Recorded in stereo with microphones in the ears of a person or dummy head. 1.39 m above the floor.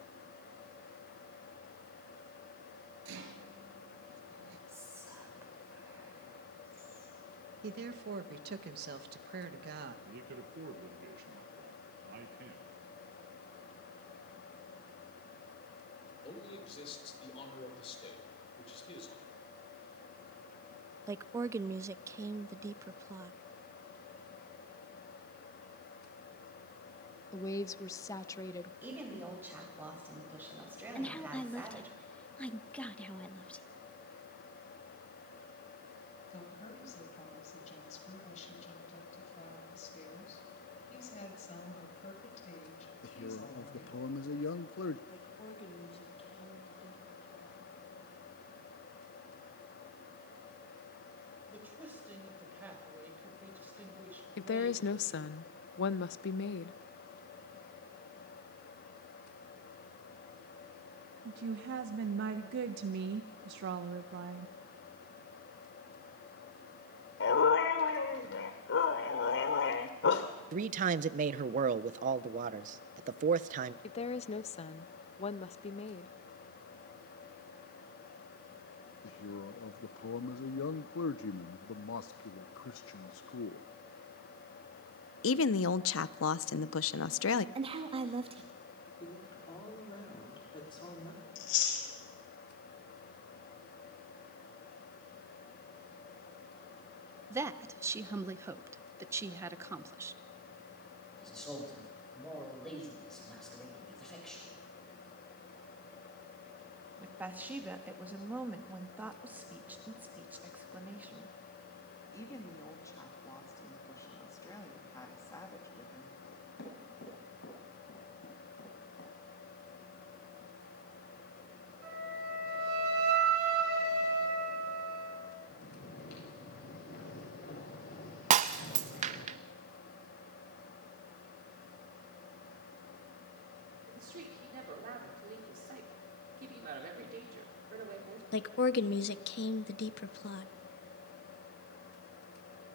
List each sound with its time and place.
3.0 s a rattle: 65° right (ahead or behind), 4 m
4.7 s whispering: 15° right (ahead or behind), 5.5 m
7.6 s a woman speaking: 60° right (ahead or behind), 1.9 m
10.1 s a man speaking: 60° right (ahead or behind), 1.7 m
16.2 s a man speaking: 40° left (ahead or behind), 5.5 m
21.1 s a woman speaking: 15° right (ahead or behind), 0.5 m
27.3 s a woman speaking: 25° left (ahead or behind), 0.8 m
28.8 s a woman speaking: 10° right (ahead or behind), 8.5 m
30.9 s a woman speaking: 10° left (ahead or behind), 1.2 m
36.3 s a woman speaking: 45° left (ahead or behind), 6.5 m
43.0 s a man speaking: 70° left (ahead or behind), 0.7 m
45.1 s a woman speaking: 30° left (ahead or behind), 2.5 m
51.5 s a man speaking: 10° right (ahead or behind), 6 m
54.4 s a woman speaking: 60° left (ahead or behind), 0.7 m
61.2 s a woman speaking: 65° right (ahead or behind), 1.1 m
67.2 s a dog barking: 60° left (ahead or behind), 1.8 m
70.5 s a man speaking: 45° right (ahead or behind), 1.0 m
73.8 s a woman speaking: 30° left (ahead or behind), 0.5 m
79.0 s a man speaking: 75° left (ahead or behind), 0.7 m
85.2 s a woman speaking: 85° left, 0.8 m
87.5 s a woman speaking: 30° right (ahead or behind), 1.9 m
89.0 s a woman speaking: 25° left (ahead or behind), 4.5 m
91.3 s chewing: 75° left (ahead or behind), 7.5 m
97.3 s a woman speaking: 15° right (ahead or behind), 1.0 m
101.2 s a man speaking: centre (ahead or behind), 6.5 m
107.0 s a woman speaking: 10° right (ahead or behind), 1.8 m
112.1 s a woman speaking: 15° left (ahead or behind), 3 m
116.2 s knocking: 80° left, 9.5 m
121.8 s a flute: 60° right (ahead or behind), 6 m
125.5 s snoring: 60° left (ahead or behind), 9 m
128.3 s breaking glass: 35° right (ahead or behind), 0.8 m
133.9 s a woman speaking: 50° right (ahead or behind), 5 m
138.3 s a woman speaking: 60° left (ahead or behind), 1.1 m